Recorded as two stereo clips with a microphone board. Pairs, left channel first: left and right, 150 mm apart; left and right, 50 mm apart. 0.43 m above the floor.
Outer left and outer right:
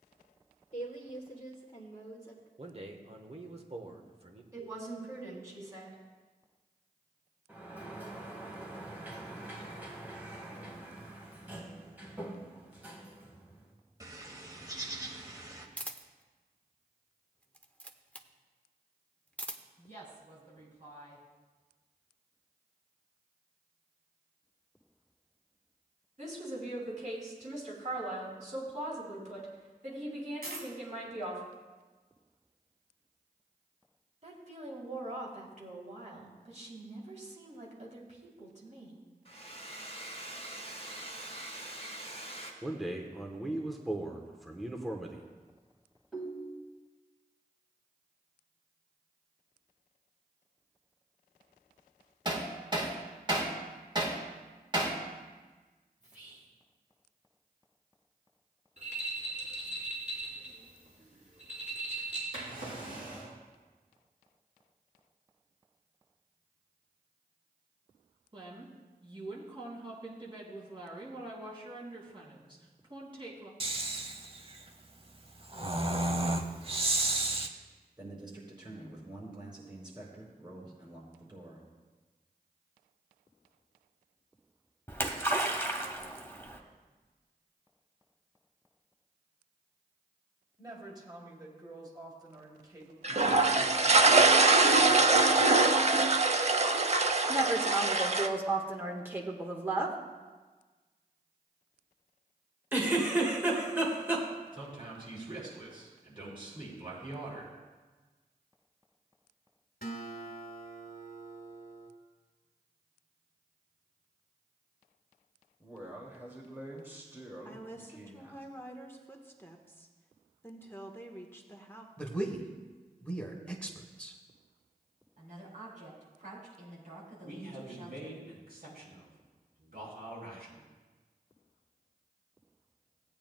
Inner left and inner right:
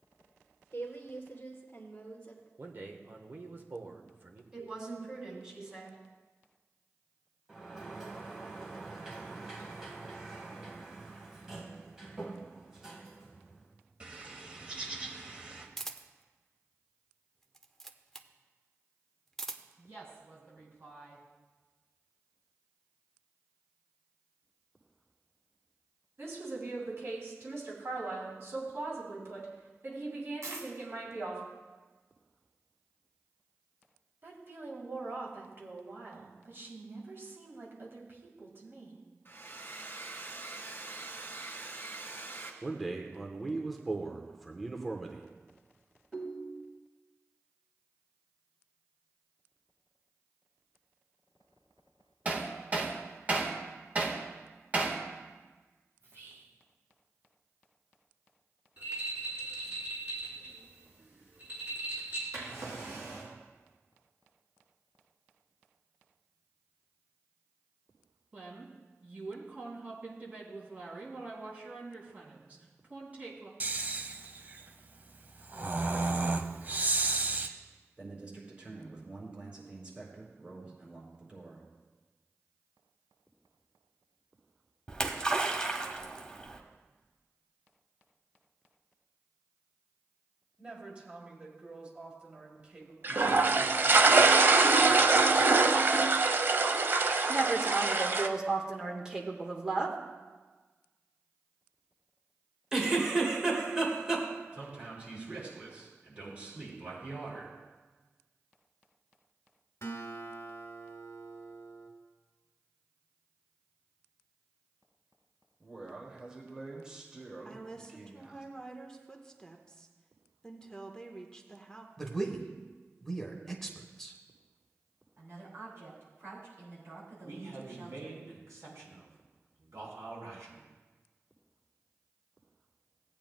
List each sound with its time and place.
0.7 s a woman speaking: 45° left (ahead or behind), 1.8 m; by 2.5 s 15° left (ahead or behind), 1.3 m
2.6 s a man speaking: 40° right (ahead or behind), 1.0 m
4.5 s a woman speaking: 20° right (ahead or behind), 3.5 m
7.5 s a sliding door: 10° right (ahead or behind), 1.7 m
14.0 s a bird: 20° right (ahead or behind), 1.1 m
15.8 s a camera shutter: 10° left (ahead or behind), 0.5 m
19.8 s a woman speaking: 55° right (ahead or behind), 3.5 m
26.2 s a woman speaking: 55° right (ahead or behind), 3 m
30.4 s a dropped coin: 75° right (ahead or behind), 1.6 m
34.2 s a woman speaking: 50° right (ahead or behind), 2.5 m
39.2 s a hair dryer: 40° left (ahead or behind), 1.8 m
42.6 s a man speaking: centre (ahead or behind), 0.8 m
46.1 s a ringtone: centre (ahead or behind), 1.7 m
52.2 s hammering: 30° right (ahead or behind), 1.2 m
56.0 s whispering: 55° right (ahead or behind), 2.5 m
58.8 s a rattle: 50° right (ahead or behind), 3.5 m
62.3 s a drawer: 60° right (ahead or behind), 4 m
68.3 s a woman speaking: 30° right (ahead or behind), 3 m
73.6 s snoring: 35° right (ahead or behind), 0.7 m
78.0 s a man speaking: 25° right (ahead or behind), 4.5 m
84.9 s a splash: 15° left (ahead or behind), 1.0 m
90.6 s a woman speaking: 25° right (ahead or behind), 2.5 m
93.0 s a toilet flushing: 45° right (ahead or behind), 0.5 m
97.3 s a woman speaking: 15° right (ahead or behind), 1.0 m
102.7 s a giggle: 10° right (ahead or behind), 1.9 m
104.5 s a man speaking: 30° right (ahead or behind), 5.5 m
109.8 s a guitar: 65° left (ahead or behind), 2 m
115.6 s a man speaking: 15° right (ahead or behind), 1.7 m
117.5 s a woman speaking: 15° left (ahead or behind), 1.0 m
122.0 s a man speaking: 5° left (ahead or behind), 1.6 m
125.2 s a woman speaking: 55° right (ahead or behind), 5 m
127.2 s a man speaking: 75° right (ahead or behind), 4 m